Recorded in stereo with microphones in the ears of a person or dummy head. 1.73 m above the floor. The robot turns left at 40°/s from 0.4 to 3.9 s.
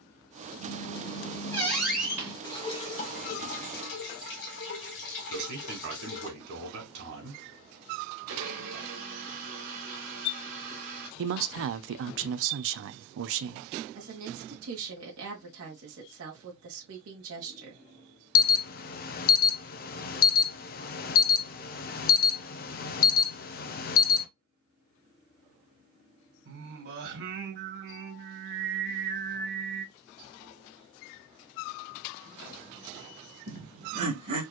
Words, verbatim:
Does he think I can wait all that time? He must have the option of sunshine or shade. As an institution, it advertises itself with the sweeping gesture.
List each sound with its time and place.
0.6 s a squeak: 55° left, 2.5 m; by 2.3 s 15° right, 2.5 m
2.4 s dripping: 160° left, 1.1 m; by 6.3 s 100° left, 1.1 m
5.3 s a man speaking: 70° right (ahead or behind), 2.5 m
8.3 s a blender: 65° right (ahead or behind), 2 m
11.2 s a man speaking: 70° right (ahead or behind), 0.5 m
13.9 s a woman speaking: 85° right, 2 m
18.4 s an alarm: 45° left (ahead or behind), 0.5 m
26.4 s singing: 60° right (ahead or behind), 3 m
33.5 s laughter: 50° right (ahead or behind), 2 m